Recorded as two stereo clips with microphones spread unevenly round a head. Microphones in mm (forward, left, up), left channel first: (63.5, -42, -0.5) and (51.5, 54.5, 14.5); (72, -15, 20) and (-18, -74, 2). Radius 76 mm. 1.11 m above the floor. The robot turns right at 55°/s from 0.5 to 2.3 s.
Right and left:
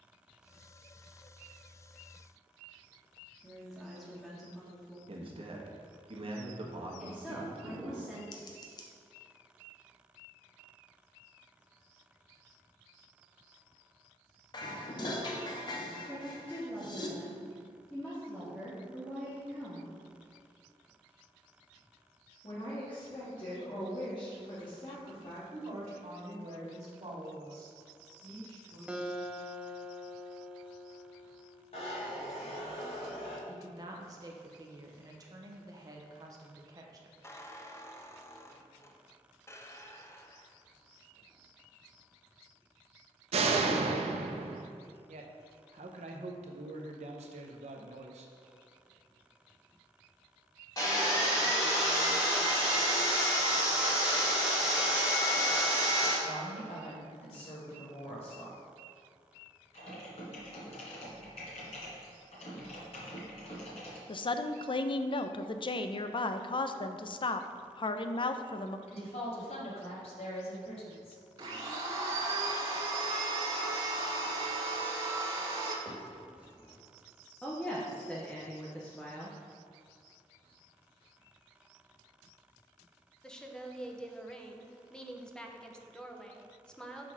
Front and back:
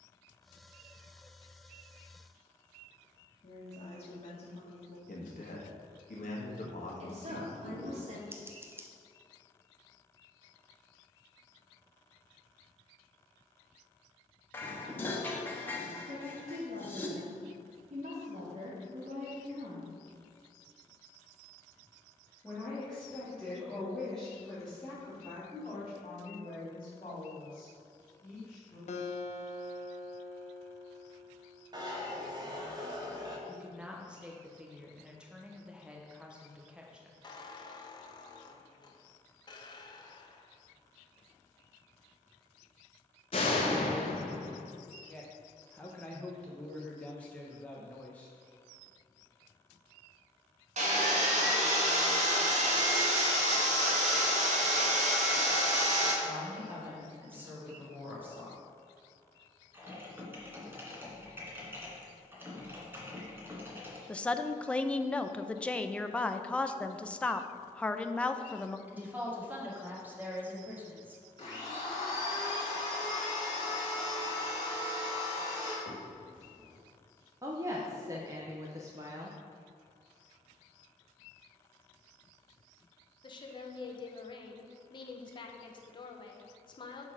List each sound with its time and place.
3.4 s a woman speaking: 5° right, 1.5 m
5.1 s a man speaking: 65° left, 1.5 m
7.0 s a woman speaking: 170° right, 1.7 m
8.3 s scissors: 95° right, 0.8 m
14.5 s dishes clattering: 40° right, 1.1 m
16.1 s a woman speaking: 170° right, 1.7 m
22.4 s a woman speaking: 50° right, 2.5 m
25.5 s a woman speaking: 95° left, 2 m
28.9 s a guitar: 15° left, 0.8 m
31.7 s a zipper: 100° right, 1.4 m
33.5 s a woman speaking: 145° left, 0.8 m
37.2 s a squeak: 20° right, 0.8 m
43.3 s a door slam: 90° left, 0.6 m
45.1 s a man speaking: 115° left, 0.8 m
50.8 s sawing: 145° right, 1.6 m
56.2 s a woman speaking: 75° right, 2.5 m
59.7 s typing on a keyboard: 75° right, 2 m
64.1 s a woman speaking: 50° right, 0.5 m
68.9 s a woman speaking: 75° right, 2 m
71.4 s a blender: 85° left, 1.9 m
75.8 s a finger snap: 20° left, 1.6 m
77.4 s a woman speaking: 140° right, 0.6 m
83.2 s a woman speaking: 10° right, 1.0 m